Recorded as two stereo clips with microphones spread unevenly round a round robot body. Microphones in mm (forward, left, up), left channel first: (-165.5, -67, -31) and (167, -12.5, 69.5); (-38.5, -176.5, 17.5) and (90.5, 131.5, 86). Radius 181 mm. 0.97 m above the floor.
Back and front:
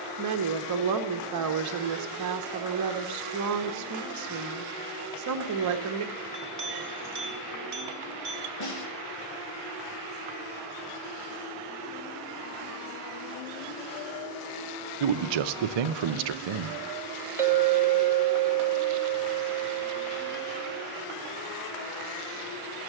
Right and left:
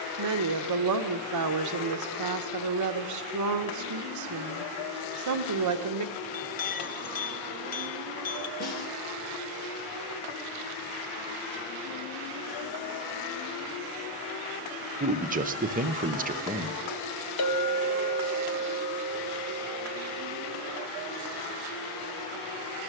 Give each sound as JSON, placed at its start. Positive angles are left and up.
{"t": 0.2, "sound": "a woman speaking", "azimuth_deg": 45, "distance_m": 0.9}
{"t": 6.2, "sound": "a clink", "azimuth_deg": -45, "distance_m": 1.6}
{"t": 8.6, "sound": "a snare drum", "azimuth_deg": -145, "distance_m": 3.0}
{"t": 15.0, "sound": "a man speaking", "azimuth_deg": -5, "distance_m": 0.7}
{"t": 17.4, "sound": "a clink", "azimuth_deg": -75, "distance_m": 1.2}